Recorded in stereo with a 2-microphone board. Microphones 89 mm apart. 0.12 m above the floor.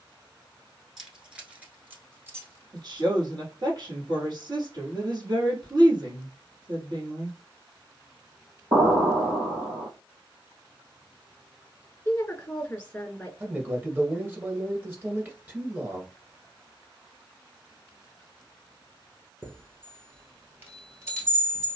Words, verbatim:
"It shows an affection for her sister that is very pleasing," said Bingley. He never called her son by... I've neglected the warnings of my lord of the stomach too long.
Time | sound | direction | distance
1.0 | keys jangling | 5° right (ahead or behind) | 1.0 m
2.7 | a woman speaking | 50° right (ahead or behind) | 2.0 m
8.7 | an explosion | 55° right (ahead or behind) | 1.1 m
12.1 | a woman speaking | 15° left (ahead or behind) | 1.4 m
13.4 | a man speaking | 20° right (ahead or behind) | 1.6 m
19.4 | a chime | 25° right (ahead or behind) | 1.2 m